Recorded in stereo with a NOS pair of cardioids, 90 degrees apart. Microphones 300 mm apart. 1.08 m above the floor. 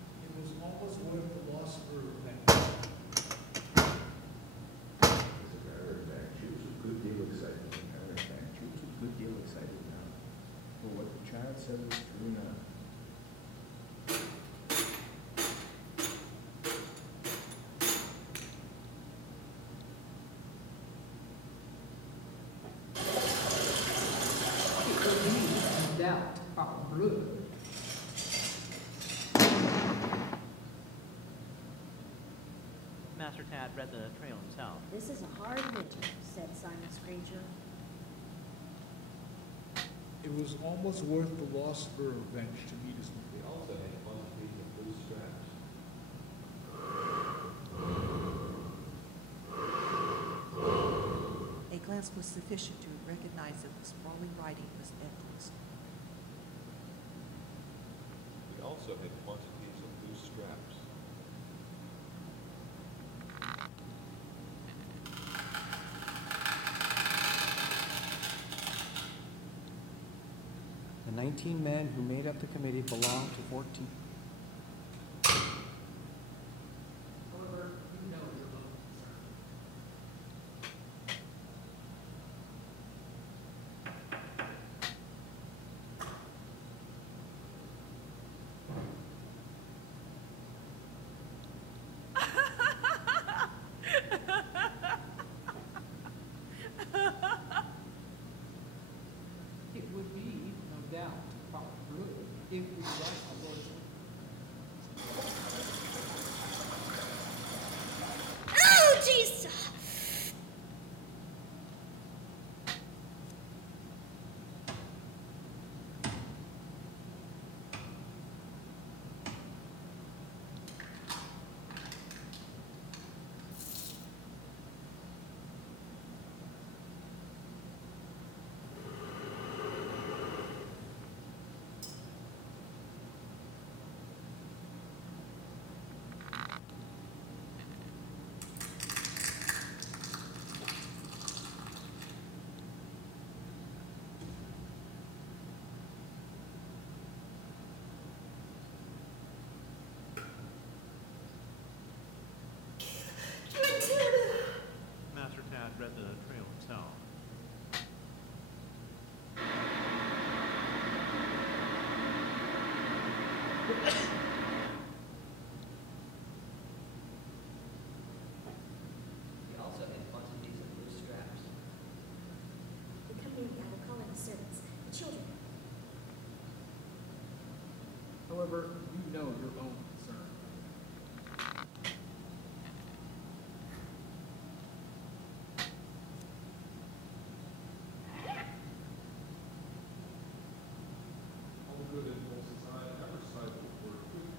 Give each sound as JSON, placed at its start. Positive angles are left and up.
{"t": 0.2, "sound": "a man speaking", "azimuth_deg": -50, "distance_m": 5.5}
{"t": 2.5, "sound": "a door slam", "azimuth_deg": -10, "distance_m": 0.6}
{"t": 5.4, "sound": "a man speaking", "azimuth_deg": -55, "distance_m": 3.5}
{"t": 7.7, "sound": "a man speaking", "azimuth_deg": 30, "distance_m": 1.9}
{"t": 14.1, "sound": "a rattle", "azimuth_deg": -50, "distance_m": 1.7}
{"t": 18.4, "sound": "breaking glass", "azimuth_deg": -45, "distance_m": 4.0}
{"t": 22.9, "sound": "dripping", "azimuth_deg": -50, "distance_m": 4.0}
{"t": 24.9, "sound": "a woman speaking", "azimuth_deg": 50, "distance_m": 1.8}
{"t": 27.5, "sound": "dishes clattering", "azimuth_deg": -40, "distance_m": 3.5}
{"t": 29.4, "sound": "a gunshot", "azimuth_deg": 10, "distance_m": 0.5}
{"t": 33.2, "sound": "a man speaking", "azimuth_deg": 5, "distance_m": 0.6}
{"t": 34.9, "sound": "a woman speaking", "azimuth_deg": -10, "distance_m": 1.8}
{"t": 40.2, "sound": "a man speaking", "azimuth_deg": 40, "distance_m": 0.9}
{"t": 43.3, "sound": "a man speaking", "azimuth_deg": -35, "distance_m": 3.0}
{"t": 46.4, "sound": "breathing", "azimuth_deg": -30, "distance_m": 2.5}
{"t": 51.7, "sound": "a woman speaking", "azimuth_deg": -45, "distance_m": 0.7}
{"t": 58.5, "sound": "a man speaking", "azimuth_deg": -20, "distance_m": 1.3}
{"t": 65.0, "sound": "a squeak", "azimuth_deg": -60, "distance_m": 2.5}
{"t": 71.1, "sound": "a man speaking", "azimuth_deg": 20, "distance_m": 0.6}
{"t": 72.9, "sound": "tape being pulled", "azimuth_deg": -55, "distance_m": 5.0}
{"t": 77.3, "sound": "a man speaking", "azimuth_deg": -65, "distance_m": 5.0}
{"t": 83.8, "sound": "knocking", "azimuth_deg": -40, "distance_m": 1.2}
{"t": 85.9, "sound": "a splash", "azimuth_deg": -50, "distance_m": 6.0}
{"t": 88.7, "sound": "a thud", "azimuth_deg": -65, "distance_m": 2.5}
{"t": 92.2, "sound": "laughter", "azimuth_deg": -55, "distance_m": 0.6}
{"t": 99.7, "sound": "a woman speaking", "azimuth_deg": -20, "distance_m": 1.8}
{"t": 102.8, "sound": "breathing", "azimuth_deg": -15, "distance_m": 1.5}
{"t": 105.0, "sound": "dripping", "azimuth_deg": -45, "distance_m": 3.0}
{"t": 108.5, "sound": "a shout", "azimuth_deg": -30, "distance_m": 0.7}
{"t": 114.7, "sound": "an alarm clock", "azimuth_deg": -45, "distance_m": 1.3}
{"t": 120.7, "sound": "crushing", "azimuth_deg": -50, "distance_m": 3.0}
{"t": 123.5, "sound": "a dropped coin", "azimuth_deg": 60, "distance_m": 1.4}
{"t": 128.6, "sound": "breathing", "azimuth_deg": 70, "distance_m": 1.8}
{"t": 131.8, "sound": "cutlery clinking", "azimuth_deg": -70, "distance_m": 6.5}
{"t": 138.4, "sound": "crushing", "azimuth_deg": -30, "distance_m": 2.5}
{"t": 144.2, "sound": "a pop", "azimuth_deg": -30, "distance_m": 3.0}
{"t": 150.2, "sound": "tapping", "azimuth_deg": -30, "distance_m": 1.5}
{"t": 152.8, "sound": "a sneeze", "azimuth_deg": -55, "distance_m": 4.0}
{"t": 155.1, "sound": "a man speaking", "azimuth_deg": 65, "distance_m": 0.9}
{"t": 159.4, "sound": "boiling", "azimuth_deg": -40, "distance_m": 4.5}
{"t": 163.7, "sound": "a sneeze", "azimuth_deg": 50, "distance_m": 1.1}
{"t": 169.5, "sound": "a man speaking", "azimuth_deg": -60, "distance_m": 4.5}
{"t": 173.1, "sound": "a woman speaking", "azimuth_deg": -35, "distance_m": 3.0}
{"t": 178.3, "sound": "a man speaking", "azimuth_deg": 10, "distance_m": 1.5}
{"t": 183.7, "sound": "a whoosh", "azimuth_deg": -45, "distance_m": 5.5}
{"t": 188.0, "sound": "a zipper", "azimuth_deg": -5, "distance_m": 1.9}
{"t": 191.7, "sound": "a man speaking", "azimuth_deg": -60, "distance_m": 2.5}